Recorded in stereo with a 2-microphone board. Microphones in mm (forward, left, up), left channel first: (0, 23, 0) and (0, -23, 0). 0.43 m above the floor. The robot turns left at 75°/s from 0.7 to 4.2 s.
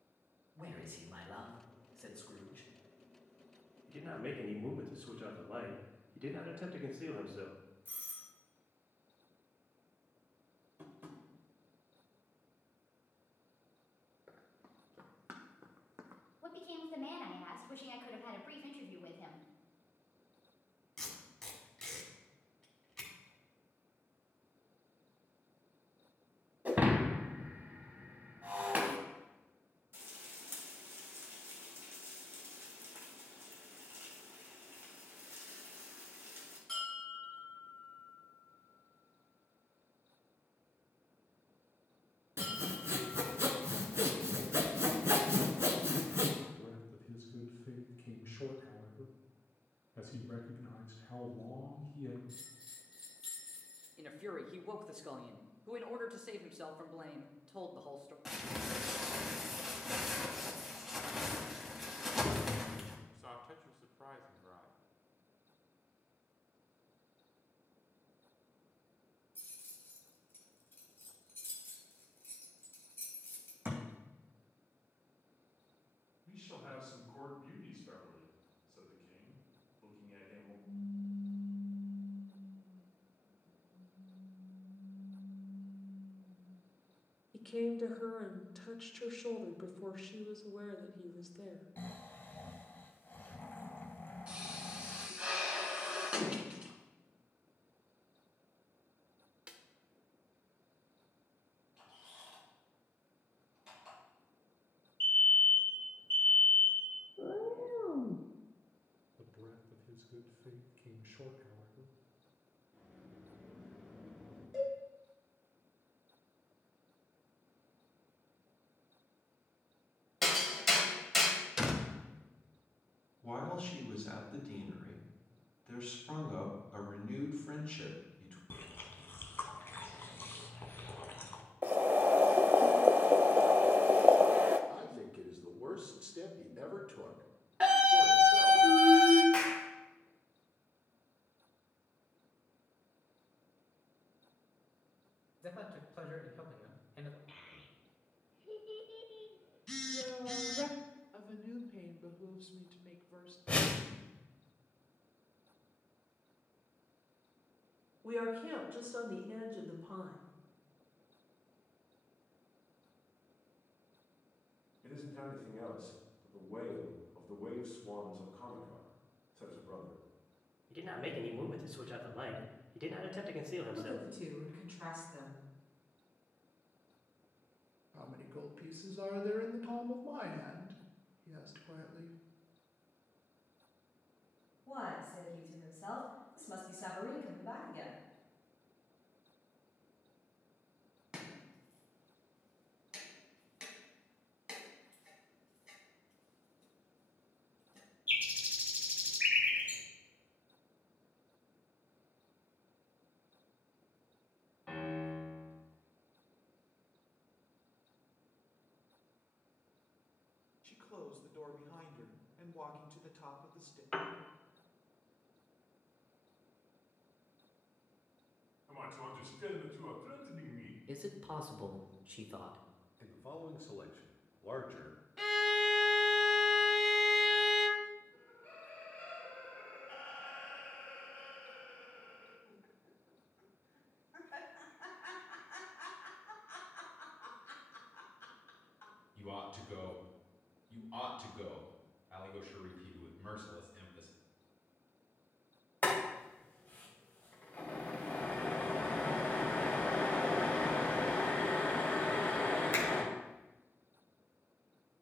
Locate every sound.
0.6 s a man speaking: 90° right, 1.9 m; by 2.7 s 120° left, 1.9 m
3.9 s a man speaking: 10° right (ahead or behind), 2 m; by 7.6 s 30° right (ahead or behind), 2 m
7.8 s a doorbell: 40° left (ahead or behind), 2 m
10.8 s tapping: 45° right (ahead or behind), 1.2 m
14.3 s running footsteps: 30° right (ahead or behind), 2.5 m; by 16.2 s 60° right (ahead or behind), 1.2 m
16.4 s a woman speaking: 55° left (ahead or behind), 1.9 m
21.0 s tape being pulled: 15° left (ahead or behind), 1.9 m
26.6 s breaking glass: 40° right (ahead or behind), 1.0 m
29.9 s frying: 55° right (ahead or behind), 1.9 m
36.7 s a bell: 10° left (ahead or behind), 3 m
42.4 s sawing: 75° right (ahead or behind), 1.1 m
46.4 s a man speaking: 60° left (ahead or behind), 1.5 m
52.3 s a bell: 15° right (ahead or behind), 1.9 m
54.0 s a man speaking: 20° right (ahead or behind), 0.7 m
58.2 s crumpling: 5° right (ahead or behind), 1.8 m
63.1 s a man speaking: 5° right (ahead or behind), 0.7 m
69.3 s keys jangling: 55° left (ahead or behind), 1.5 m
73.7 s a thud: 45° right (ahead or behind), 2.5 m
76.2 s a man speaking: 15° left (ahead or behind), 3 m
80.6 s a pop: 70° left (ahead or behind), 1.0 m
87.3 s a woman speaking: 5° left (ahead or behind), 0.9 m
91.8 s snoring: 45° left (ahead or behind), 0.7 m
94.3 s a pop: 25° right (ahead or behind), 1.5 m
99.5 s a snare drum: 25° right (ahead or behind), 0.7 m
101.8 s a squeak: 15° right (ahead or behind), 4 m
105.0 s a fire alarm: 55° left (ahead or behind), 3.5 m
107.2 s a cat meowing: 50° left (ahead or behind), 0.9 m
109.2 s a man speaking: 50° right (ahead or behind), 1.2 m
112.7 s a sliding door: 15° right (ahead or behind), 3 m
114.5 s a cowbell: 5° right (ahead or behind), 4 m
120.2 s hammering: 5° left (ahead or behind), 1.5 m
121.6 s a door slam: 10° right (ahead or behind), 1.0 m
123.2 s a man speaking: 25° left (ahead or behind), 2 m
128.5 s chewing: 55° left (ahead or behind), 1.0 m
131.6 s boiling: 40° right (ahead or behind), 0.5 m
134.7 s a man speaking: 25° right (ahead or behind), 1.4 m
137.6 s a scream: 25° right (ahead or behind), 1.4 m
139.3 s a clap: 25° left (ahead or behind), 1.4 m
145.4 s a man speaking: 30° left (ahead or behind), 1.3 m
147.3 s a child speaking: 5° left (ahead or behind), 1.1 m
149.7 s a phone buzzing: 10° left (ahead or behind), 0.7 m
151.1 s a woman speaking: 25° left (ahead or behind), 1.0 m
153.5 s a whoosh: 30° left (ahead or behind), 0.9 m
158.0 s a woman speaking: 45° right (ahead or behind), 1.5 m
164.8 s a man speaking: 20° left (ahead or behind), 3 m
170.7 s a man speaking: 20° right (ahead or behind), 1.4 m
173.7 s a woman speaking: 40° right (ahead or behind), 4 m
177.9 s a woman speaking: 50° right (ahead or behind), 1.2 m
184.7 s a woman speaking: 60° left (ahead or behind), 3 m
191.1 s chopping: 20° right (ahead or behind), 2.5 m
198.1 s a bird: 40° right (ahead or behind), 1.1 m
204.7 s a piano: 10° left (ahead or behind), 3 m
210.6 s a man speaking: 35° left (ahead or behind), 1.3 m
213.9 s a piano: 15° left (ahead or behind), 0.9 m
218.7 s a man speaking: 45° right (ahead or behind), 3 m
220.9 s a man speaking: 30° right (ahead or behind), 1.0 m
223.0 s a man speaking: 55° left (ahead or behind), 1.3 m
225.2 s a violin: centre (ahead or behind), 0.5 m
228.1 s laughter: 45° left (ahead or behind), 3 m
232.4 s laughter: 65° left (ahead or behind), 3 m
239.2 s a man speaking: 35° right (ahead or behind), 4 m
245.8 s boiling: 40° left (ahead or behind), 2 m
252.7 s a finger snap: 65° left (ahead or behind), 1.7 m